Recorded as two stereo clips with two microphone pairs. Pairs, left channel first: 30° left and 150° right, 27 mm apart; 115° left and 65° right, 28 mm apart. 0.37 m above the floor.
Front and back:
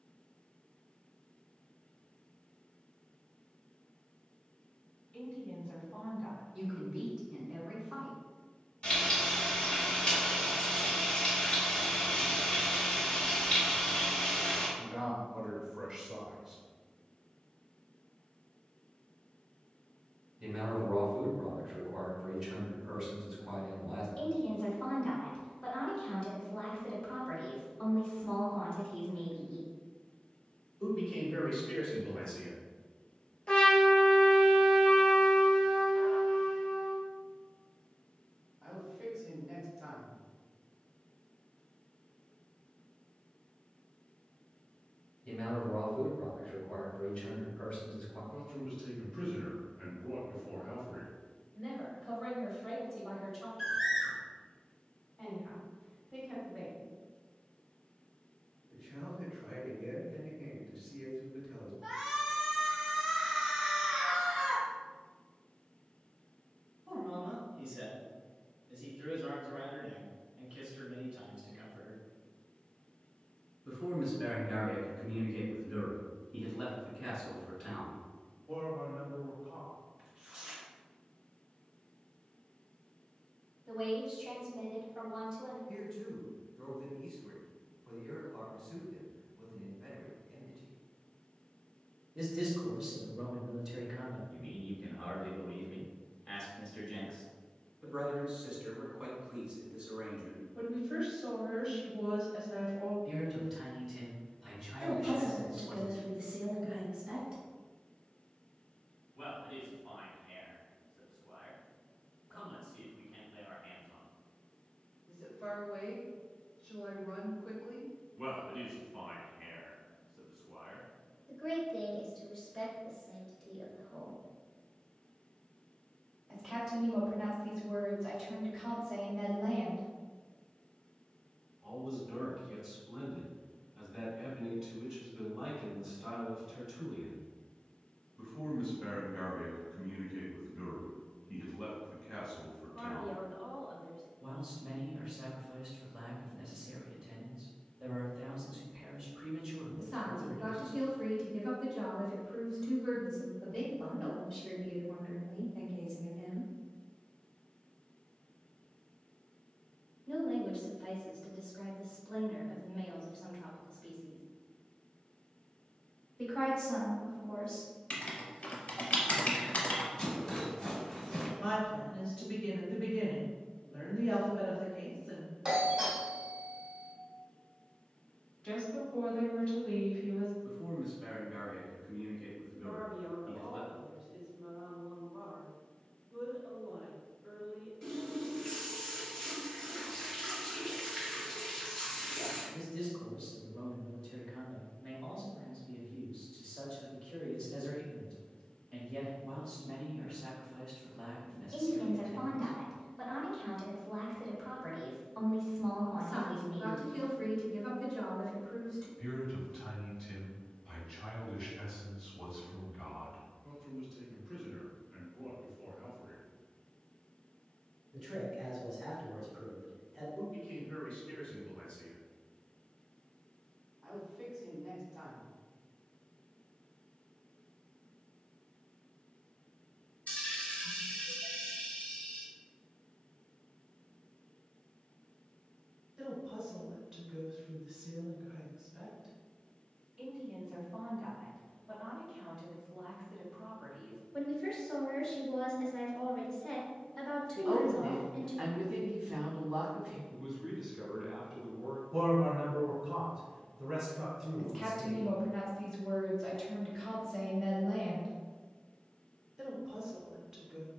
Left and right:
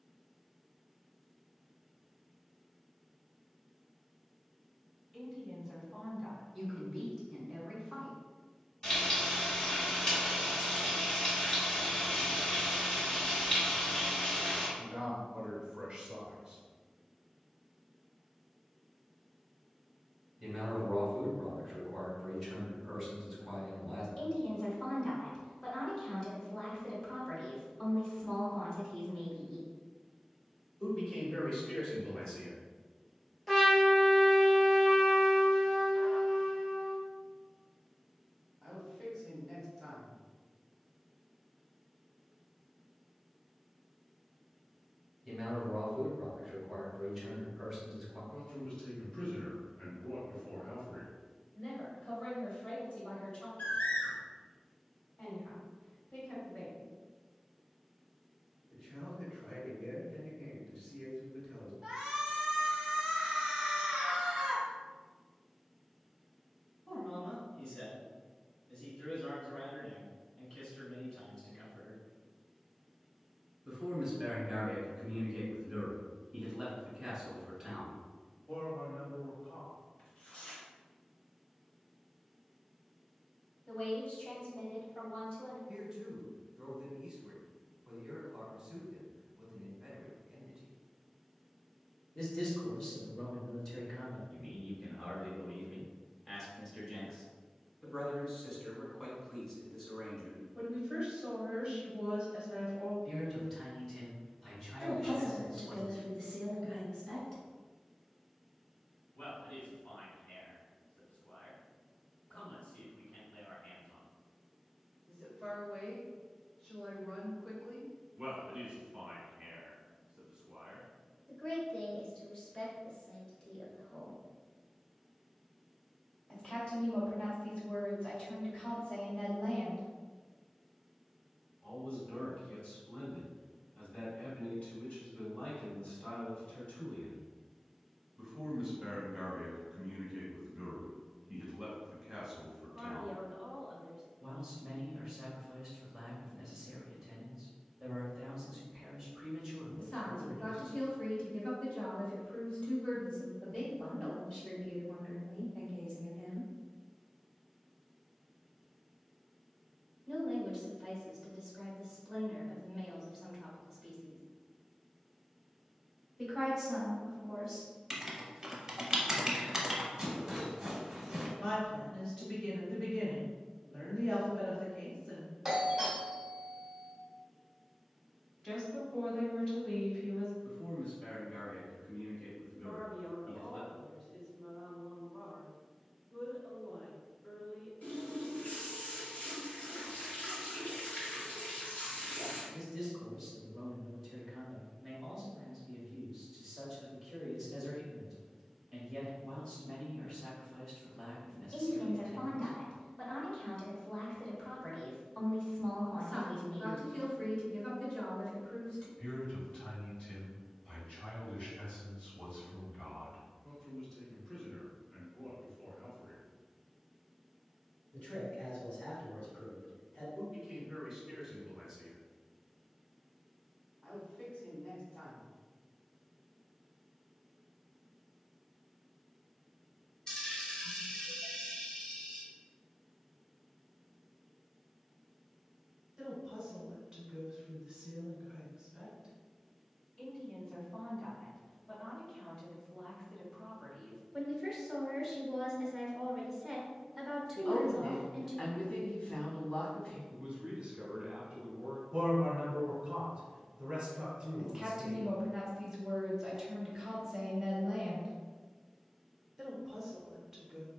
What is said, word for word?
You can beat in every fight. Not buttered fresh socks. The amount of raw food products required for each hundred persons is quite inelastic. Indians are fond of it, but on account of its laxative properties, only small quantities may be eaten. Food became very scarce in Valencia. I'll fix him next time. The amount of raw food products required for each hundred persons is quite... Catherine was taken prisoner and brought before Alfred. Never, covering her frailty by her child. Anyhow, they kept the baby. The child had tried again and again to see it through the telescope. Poor Mama, he said, as he threw his arms around her neck and kissed her many times to comfort her. Before Miss Berengaria could communicate with Lura, he had left the castle for town. Four of our number were caught. The waves transmitted from one to another. Here, too, drove them eastward, for the Iroquois pursued them with an inveterate enmity. This discourse of the Roman military conduct... You mean you can hardly believe me? Asked Mister Jenks. The brother and sister were quite pleased at this arrangement. When we first saw her, she was, as I have all... Spirit of Tiny Tim, thy childish essence to go through the ceiling, I expect. Well, it is fine hair, said the squire. Come, let's see if we can't lay our hands on it. Is it far away? Shall I run quickly? Well, it is fine hair, said the squire. The great thing is to respect the sanctity of the home. As Captain Nemo pronounced these words, I turned to Conseil and Ned Land. All was dark yet splendid, as that ebony to which has been likened the style of Tertullian. Before Miss Berengaria could communicate with Lura, he had left the castle for town. Far beyond all others. Whilst many are sacrificed for lack of necessary attendance, there are thousands who perish prematurely. Besides, you're glad to feel free to give up the job if it proves too burdensome. A big bundle, I'm sure you viewed wonderingly in gazing at him. No language suffices to describe the splendor of the males of some tropical species. They cried son, of course. My plan is to begin at the beginning. Learn the alphabet of the case and... Just before they were to leave, he was... Before Miss Berengaria could communicate with Lura, far beyond he had all left... others is Madame Lombard. Good alike, early... This discourse of the Roman military conduct may also perhaps be of use to such of the curious as are ignorant of it. And yet, whilst many are sacrificed for lack of necessary Indians are fond of it, but on account of its laxative properties, only small quantities may be eaten. Glad to feel free to give up the job if it proves too... Spirit of Tiny Tim, thy childish essence was from God. Catherine was taken prisoner and brought before Alfred. The trick, as was afterwards proved, had... Food became very scarce in Valencia. I'll fix him next time. It'll puzzle it to go through the ceiling, I expect. Indians are fond of it, but on account of its laxative properties... When we first saw her, she was, as I have already said, about two yards off and two... And within he found a lock of hair... was rediscovered after the war... Four of our number were caught. The rest got through unscathed. As Captain Nemo pronounced these words, I turned to Conseil and Ned Land. It'll puzzle it to go...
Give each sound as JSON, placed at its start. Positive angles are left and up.
{"t": 5.1, "sound": "a woman speaking", "azimuth_deg": 30, "distance_m": 1.4}
{"t": 6.5, "sound": "a woman speaking", "azimuth_deg": -165, "distance_m": 1.4}
{"t": 8.8, "sound": "frying", "azimuth_deg": 65, "distance_m": 1.1}
{"t": 14.8, "sound": "a man speaking", "azimuth_deg": -100, "distance_m": 1.0}
{"t": 20.4, "sound": "a man speaking", "azimuth_deg": 180, "distance_m": 1.4}
{"t": 24.2, "sound": "a woman speaking", "azimuth_deg": 65, "distance_m": 1.3}
{"t": 30.8, "sound": "a man speaking", "azimuth_deg": 70, "distance_m": 1.3}
{"t": 33.5, "sound": "a trumpet", "azimuth_deg": 40, "distance_m": 0.6}
{"t": 38.6, "sound": "a man speaking", "azimuth_deg": 180, "distance_m": 1.3}
{"t": 45.2, "sound": "a man speaking", "azimuth_deg": 30, "distance_m": 1.2}
{"t": 48.3, "sound": "a man speaking", "azimuth_deg": 110, "distance_m": 0.9}
{"t": 51.5, "sound": "a woman speaking", "azimuth_deg": 105, "distance_m": 1.5}
{"t": 53.6, "sound": "a bird", "azimuth_deg": 125, "distance_m": 0.7}
{"t": 55.2, "sound": "a woman speaking", "azimuth_deg": 115, "distance_m": 2.0}
{"t": 58.7, "sound": "a man speaking", "azimuth_deg": 110, "distance_m": 1.3}
{"t": 61.8, "sound": "a shout", "azimuth_deg": -100, "distance_m": 1.4}
{"t": 66.9, "sound": "a man speaking", "azimuth_deg": 175, "distance_m": 1.3}
{"t": 73.7, "sound": "a man speaking", "azimuth_deg": 5, "distance_m": 1.4}
{"t": 78.5, "sound": "a man speaking", "azimuth_deg": 150, "distance_m": 1.6}
{"t": 80.0, "sound": "tearing paper", "azimuth_deg": 155, "distance_m": 1.0}
{"t": 83.7, "sound": "a woman speaking", "azimuth_deg": 150, "distance_m": 1.5}
{"t": 85.7, "sound": "a man speaking", "azimuth_deg": -15, "distance_m": 0.9}
{"t": 92.2, "sound": "a man speaking", "azimuth_deg": 155, "distance_m": 0.9}
{"t": 94.3, "sound": "a man speaking", "azimuth_deg": 60, "distance_m": 1.1}
{"t": 97.8, "sound": "a man speaking", "azimuth_deg": -175, "distance_m": 1.2}
{"t": 100.5, "sound": "a woman speaking", "azimuth_deg": -115, "distance_m": 1.2}
{"t": 103.0, "sound": "a man speaking", "azimuth_deg": 110, "distance_m": 1.1}
{"t": 104.8, "sound": "a woman speaking", "azimuth_deg": 175, "distance_m": 1.5}
{"t": 109.2, "sound": "a man speaking", "azimuth_deg": 100, "distance_m": 1.9}
{"t": 115.1, "sound": "a woman speaking", "azimuth_deg": 60, "distance_m": 1.5}
{"t": 118.2, "sound": "a man speaking", "azimuth_deg": -50, "distance_m": 1.0}
{"t": 121.3, "sound": "a woman speaking", "azimuth_deg": 90, "distance_m": 1.0}
{"t": 126.3, "sound": "a woman speaking", "azimuth_deg": 145, "distance_m": 1.9}
{"t": 131.6, "sound": "a man speaking", "azimuth_deg": 130, "distance_m": 1.7}
{"t": 138.2, "sound": "a man speaking", "azimuth_deg": 5, "distance_m": 1.2}
{"t": 142.8, "sound": "a woman speaking", "azimuth_deg": 25, "distance_m": 0.9}
{"t": 144.2, "sound": "a man speaking", "azimuth_deg": -170, "distance_m": 1.4}
{"t": 149.8, "sound": "a woman speaking", "azimuth_deg": 115, "distance_m": 1.4}
{"t": 153.4, "sound": "a woman speaking", "azimuth_deg": 85, "distance_m": 1.7}
{"t": 160.1, "sound": "a woman speaking", "azimuth_deg": 50, "distance_m": 1.3}
{"t": 166.2, "sound": "a woman speaking", "azimuth_deg": 35, "distance_m": 1.4}
{"t": 167.9, "sound": "writing", "azimuth_deg": 10, "distance_m": 0.6}
{"t": 170.0, "sound": "a rattle", "azimuth_deg": -10, "distance_m": 1.0}
{"t": 171.4, "sound": "a woman speaking", "azimuth_deg": 80, "distance_m": 1.2}
{"t": 175.4, "sound": "a doorbell", "azimuth_deg": -145, "distance_m": 1.4}
{"t": 178.4, "sound": "a woman speaking", "azimuth_deg": 60, "distance_m": 1.5}
{"t": 180.4, "sound": "a man speaking", "azimuth_deg": 125, "distance_m": 1.4}
{"t": 182.6, "sound": "a woman speaking", "azimuth_deg": 150, "distance_m": 0.8}
{"t": 187.8, "sound": "a running tap", "azimuth_deg": 100, "distance_m": 1.8}
{"t": 192.5, "sound": "a man speaking", "azimuth_deg": 35, "distance_m": 1.2}
{"t": 199.2, "sound": "a man speaking", "azimuth_deg": 85, "distance_m": 1.3}
{"t": 201.5, "sound": "a woman speaking", "azimuth_deg": 115, "distance_m": 1.1}
{"t": 206.0, "sound": "a woman speaking", "azimuth_deg": 100, "distance_m": 1.7}
{"t": 209.0, "sound": "a man speaking", "azimuth_deg": 95, "distance_m": 1.9}
{"t": 213.4, "sound": "a man speaking", "azimuth_deg": 95, "distance_m": 0.8}
{"t": 217.9, "sound": "a man speaking", "azimuth_deg": 100, "distance_m": 2.0}
{"t": 220.2, "sound": "a man speaking", "azimuth_deg": 20, "distance_m": 1.3}
{"t": 223.8, "sound": "a man speaking", "azimuth_deg": 150, "distance_m": 1.6}
{"t": 230.1, "sound": "a dropped coin", "azimuth_deg": 50, "distance_m": 1.1}
{"t": 236.0, "sound": "a woman speaking", "azimuth_deg": -115, "distance_m": 1.3}
{"t": 240.0, "sound": "a woman speaking", "azimuth_deg": 155, "distance_m": 1.8}
{"t": 244.1, "sound": "a woman speaking", "azimuth_deg": 30, "distance_m": 0.8}
{"t": 247.4, "sound": "a woman speaking", "azimuth_deg": 150, "distance_m": 1.8}
{"t": 250.1, "sound": "a man speaking", "azimuth_deg": -75, "distance_m": 0.9}
{"t": 251.9, "sound": "a man speaking", "azimuth_deg": -95, "distance_m": 1.1}
{"t": 254.4, "sound": "a woman speaking", "azimuth_deg": -15, "distance_m": 0.9}
{"t": 259.4, "sound": "a woman speaking", "azimuth_deg": -135, "distance_m": 0.8}